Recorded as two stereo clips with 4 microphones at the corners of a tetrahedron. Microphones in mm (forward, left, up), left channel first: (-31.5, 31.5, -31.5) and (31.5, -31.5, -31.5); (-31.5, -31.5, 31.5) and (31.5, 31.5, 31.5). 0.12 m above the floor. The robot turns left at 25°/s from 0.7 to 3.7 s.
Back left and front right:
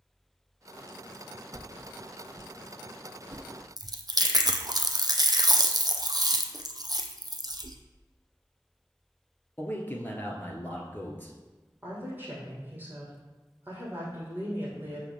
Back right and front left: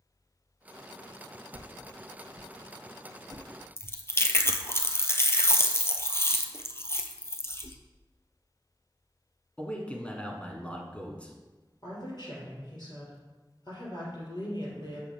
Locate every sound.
1.5 s a whoosh: 50° left, 0.8 m; by 3.5 s straight ahead, 0.8 m
3.8 s chewing: 80° right, 0.7 m
9.6 s a man speaking: 165° left, 1.2 m
11.8 s a woman speaking: 110° right, 2.5 m